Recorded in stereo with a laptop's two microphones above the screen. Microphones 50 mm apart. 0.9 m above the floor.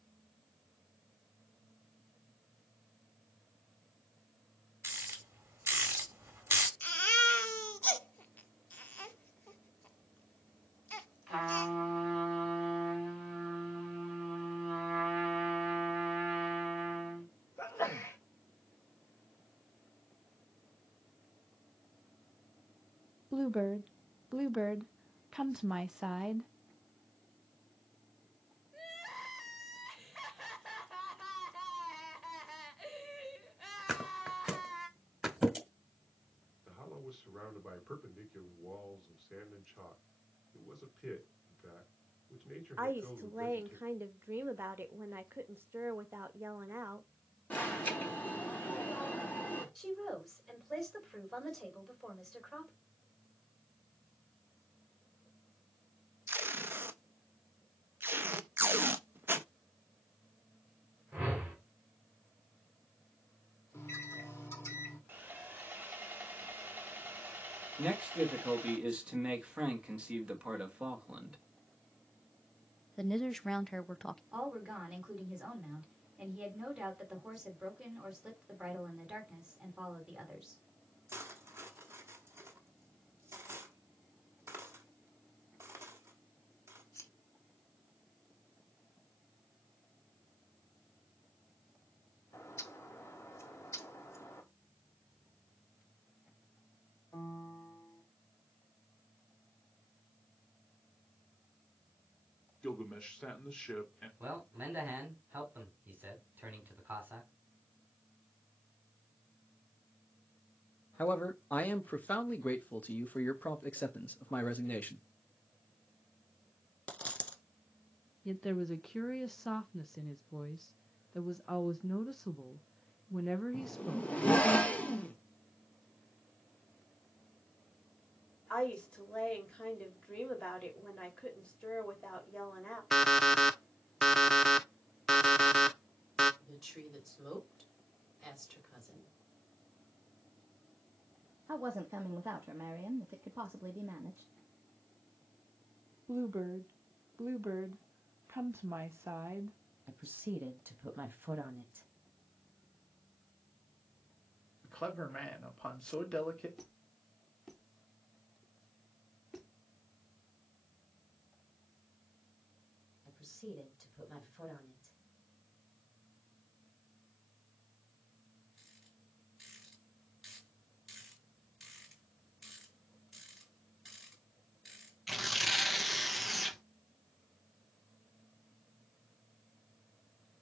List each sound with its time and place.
4.8 s a rattle: 55° right (ahead or behind), 1.6 m
6.8 s a baby crying: 35° left (ahead or behind), 0.6 m
11.3 s a trumpet: 5° right (ahead or behind), 4 m
17.6 s a sneeze: 55° left (ahead or behind), 1.0 m
23.3 s a woman speaking: 10° right (ahead or behind), 0.5 m
28.7 s crying: centre (ahead or behind), 0.9 m
33.9 s a thud: 5° right (ahead or behind), 1.6 m
36.7 s a man speaking: 5° right (ahead or behind), 2 m
42.8 s a woman speaking: 50° right (ahead or behind), 1.0 m
47.5 s an alarm: 35° left (ahead or behind), 3 m
49.8 s a woman speaking: centre (ahead or behind), 3.5 m
56.3 s tape being pulled: 45° right (ahead or behind), 0.6 m
61.1 s a whoosh: 30° right (ahead or behind), 4 m
63.7 s a microwave: 55° left (ahead or behind), 2.5 m
65.1 s sawing: 40° right (ahead or behind), 1.2 m
67.8 s a man speaking: 20° right (ahead or behind), 1.4 m
73.0 s a woman speaking: 10° left (ahead or behind), 0.5 m
74.3 s a woman speaking: 15° right (ahead or behind), 2.5 m
81.1 s cutlery clinking: 60° right (ahead or behind), 1.1 m
87.0 s scissors: 80° left, 1.1 m
92.3 s a bird: 70° left (ahead or behind), 1.5 m
97.1 s a piano: 65° left (ahead or behind), 2 m
102.6 s a man speaking: 20° left (ahead or behind), 2.5 m
104.2 s a man speaking: 40° right (ahead or behind), 3 m
111.0 s a man speaking: 35° left (ahead or behind), 0.7 m
116.9 s a dropped coin: 25° left (ahead or behind), 1.2 m
118.2 s a woman speaking: 5° left (ahead or behind), 0.6 m
123.5 s a zipper: 25° left (ahead or behind), 0.6 m
128.5 s a woman speaking: 20° left (ahead or behind), 2.5 m
132.9 s an alarm clock: 10° left (ahead or behind), 0.8 m
136.4 s a woman speaking: centre (ahead or behind), 3 m
141.5 s a woman speaking: 45° right (ahead or behind), 1.0 m
146.1 s a woman speaking: 55° right (ahead or behind), 1.0 m
149.9 s a woman speaking: 45° right (ahead or behind), 1.2 m
154.6 s a man speaking: 15° left (ahead or behind), 1.7 m
156.6 s a squeak: 5° left (ahead or behind), 1.5 m
163.1 s a woman speaking: centre (ahead or behind), 4 m
168.6 s a rattle: centre (ahead or behind), 4.5 m
175.1 s tearing paper: centre (ahead or behind), 0.8 m